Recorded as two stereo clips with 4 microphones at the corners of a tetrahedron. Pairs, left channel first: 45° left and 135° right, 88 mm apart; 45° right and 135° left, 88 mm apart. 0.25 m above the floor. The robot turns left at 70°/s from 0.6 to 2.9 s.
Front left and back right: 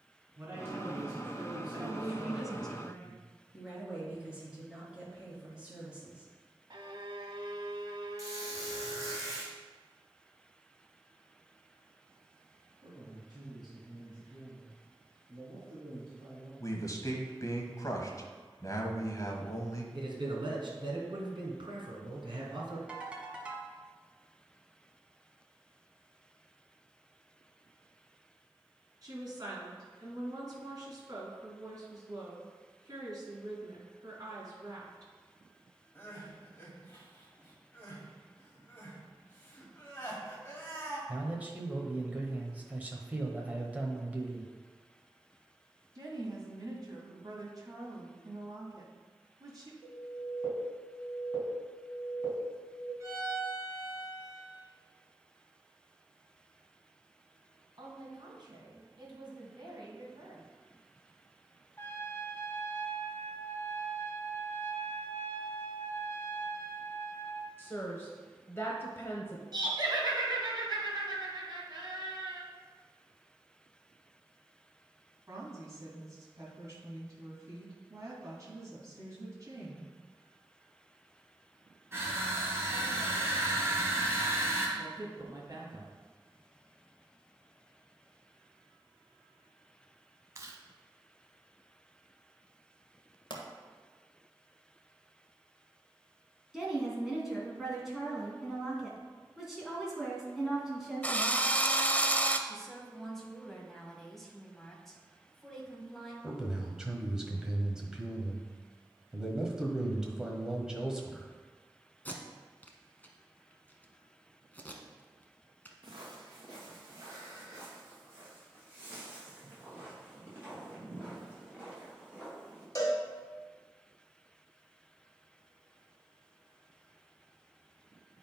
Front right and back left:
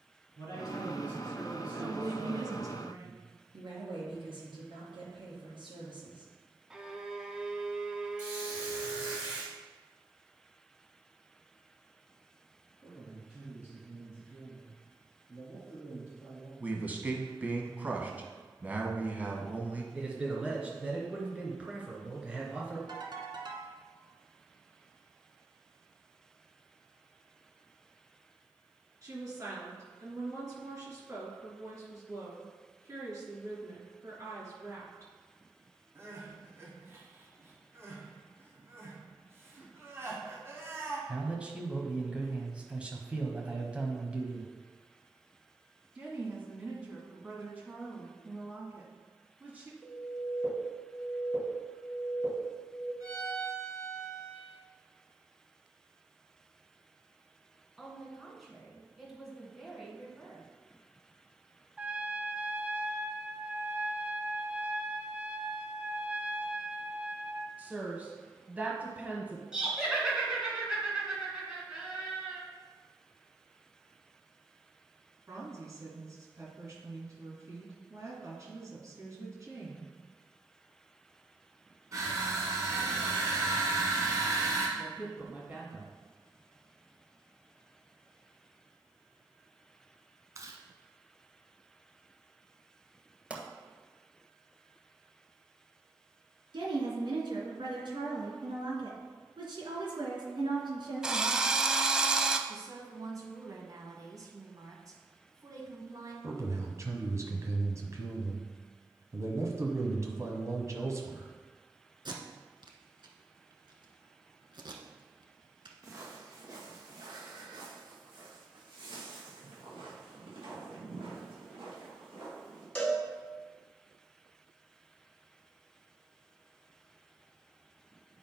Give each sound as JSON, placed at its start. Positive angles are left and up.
{"t": 0.4, "sound": "a man speaking", "azimuth_deg": -75, "distance_m": 3.5}
{"t": 1.7, "sound": "a woman speaking", "azimuth_deg": -170, "distance_m": 1.5}
{"t": 3.5, "sound": "a woman speaking", "azimuth_deg": 145, "distance_m": 3.5}
{"t": 6.7, "sound": "a violin", "azimuth_deg": -145, "distance_m": 0.6}
{"t": 8.2, "sound": "a squeak", "azimuth_deg": 175, "distance_m": 3.5}
{"t": 12.8, "sound": "a man speaking", "azimuth_deg": -165, "distance_m": 2.5}
{"t": 16.6, "sound": "a man speaking", "azimuth_deg": 70, "distance_m": 1.3}
{"t": 19.9, "sound": "a man speaking", "azimuth_deg": -150, "distance_m": 2.5}
{"t": 22.9, "sound": "a ringtone", "azimuth_deg": 150, "distance_m": 1.3}
{"t": 29.0, "sound": "a woman speaking", "azimuth_deg": -175, "distance_m": 3.0}
{"t": 36.0, "sound": "crying", "azimuth_deg": 95, "distance_m": 2.0}
{"t": 41.1, "sound": "a man speaking", "azimuth_deg": -175, "distance_m": 1.1}
{"t": 46.0, "sound": "a woman speaking", "azimuth_deg": -160, "distance_m": 2.0}
{"t": 49.8, "sound": "an alarm", "azimuth_deg": 170, "distance_m": 3.0}
{"t": 53.0, "sound": "a violin", "azimuth_deg": 175, "distance_m": 2.5}
{"t": 57.8, "sound": "a woman speaking", "azimuth_deg": -135, "distance_m": 2.5}
{"t": 61.8, "sound": "a trumpet", "azimuth_deg": 80, "distance_m": 0.6}
{"t": 67.6, "sound": "a woman speaking", "azimuth_deg": 80, "distance_m": 1.0}
{"t": 69.5, "sound": "laughter", "azimuth_deg": -145, "distance_m": 2.5}
{"t": 75.3, "sound": "a woman speaking", "azimuth_deg": 180, "distance_m": 2.5}
{"t": 81.9, "sound": "crushing", "azimuth_deg": 170, "distance_m": 2.0}
{"t": 84.8, "sound": "a man speaking", "azimuth_deg": -160, "distance_m": 2.5}
{"t": 90.3, "sound": "chewing", "azimuth_deg": 180, "distance_m": 0.9}
{"t": 93.3, "sound": "a pop", "azimuth_deg": 60, "distance_m": 1.5}
{"t": 96.5, "sound": "a woman speaking", "azimuth_deg": 140, "distance_m": 2.5}
{"t": 101.0, "sound": "a drill", "azimuth_deg": 75, "distance_m": 0.5}
{"t": 102.5, "sound": "a woman speaking", "azimuth_deg": 130, "distance_m": 1.7}
{"t": 106.2, "sound": "a man speaking", "azimuth_deg": 145, "distance_m": 1.3}
{"t": 112.0, "sound": "tape being pulled", "azimuth_deg": 115, "distance_m": 1.0}
{"t": 115.8, "sound": "footsteps", "azimuth_deg": -170, "distance_m": 2.0}
{"t": 122.8, "sound": "a cowbell", "azimuth_deg": 25, "distance_m": 1.9}